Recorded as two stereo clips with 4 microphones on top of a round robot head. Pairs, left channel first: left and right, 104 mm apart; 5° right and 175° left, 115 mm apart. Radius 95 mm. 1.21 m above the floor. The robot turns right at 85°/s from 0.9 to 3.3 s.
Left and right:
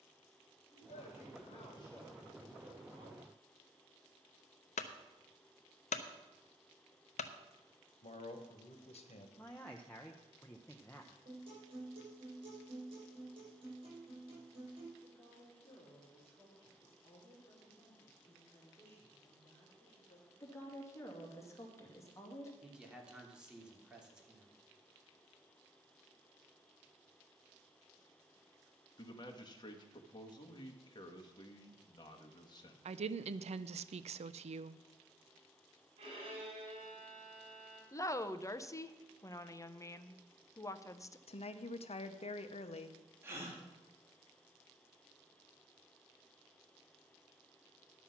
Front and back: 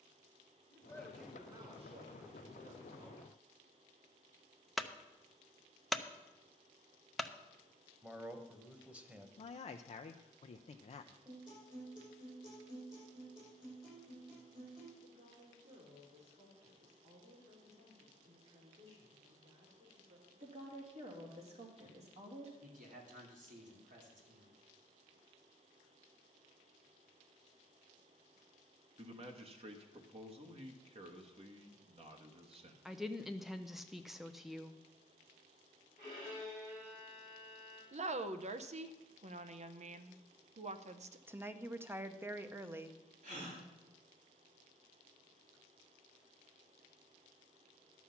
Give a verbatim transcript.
Morrow, a ruthless hand. My eyes, Harry. What do you think of that? The god or hero of the sculptor is always... Think you had time to seize and press its hand. To the magistrate's proposal, he carelessly nodded assent. I didn't intend to speak so to you. Lo, Darcy, went on a young man who walked out. St- Tonight he retired very early.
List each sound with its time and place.
0.7 s a man speaking: 60° left, 1.9 m; by 3.2 s 105° right, 1.9 m
4.8 s a clunk: 85° left, 0.6 m
8.0 s a man speaking: 95° left, 1.4 m
9.4 s a man speaking: 15° left, 0.5 m
11.2 s a guitar: 125° right, 6 m
15.0 s a woman speaking: 155° left, 4.5 m
20.4 s a woman speaking: 150° left, 2.5 m
22.6 s a man speaking: 175° right, 2.5 m
29.0 s a man speaking: 140° left, 1.5 m
32.9 s a woman speaking: 95° right, 0.5 m
36.0 s a violin: 125° right, 4.5 m
37.9 s a woman speaking: 150° left, 0.8 m
41.3 s a woman speaking: 105° left, 0.8 m
43.2 s a gasp: 155° right, 3 m